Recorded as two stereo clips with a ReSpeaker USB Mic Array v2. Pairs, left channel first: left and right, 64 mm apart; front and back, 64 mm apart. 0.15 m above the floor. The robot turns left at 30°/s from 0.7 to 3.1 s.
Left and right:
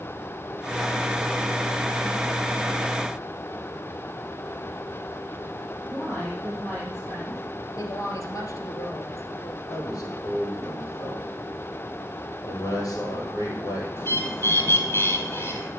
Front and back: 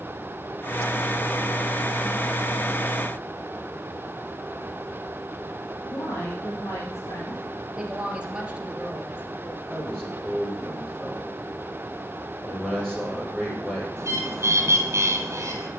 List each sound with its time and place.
5.8 s a woman speaking: 10° left, 3.5 m
7.8 s a woman speaking: 105° left, 2.5 m
9.7 s a man speaking: 80° left, 4.5 m
14.0 s a bird: 135° left, 2 m